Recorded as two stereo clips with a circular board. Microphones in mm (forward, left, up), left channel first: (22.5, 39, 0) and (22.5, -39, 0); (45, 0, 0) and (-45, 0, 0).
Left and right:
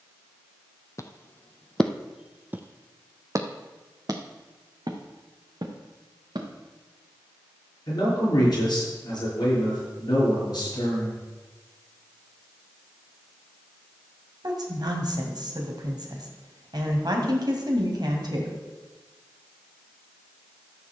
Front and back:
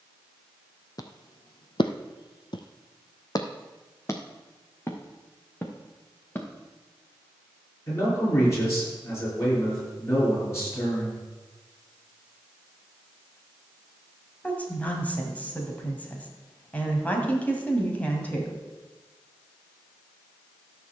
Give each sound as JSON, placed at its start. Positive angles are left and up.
{"t": 1.0, "sound": "footsteps", "azimuth_deg": 40, "distance_m": 0.8}
{"t": 7.9, "sound": "a man speaking", "azimuth_deg": 60, "distance_m": 5.5}
{"t": 14.4, "sound": "a woman speaking", "azimuth_deg": -70, "distance_m": 2.0}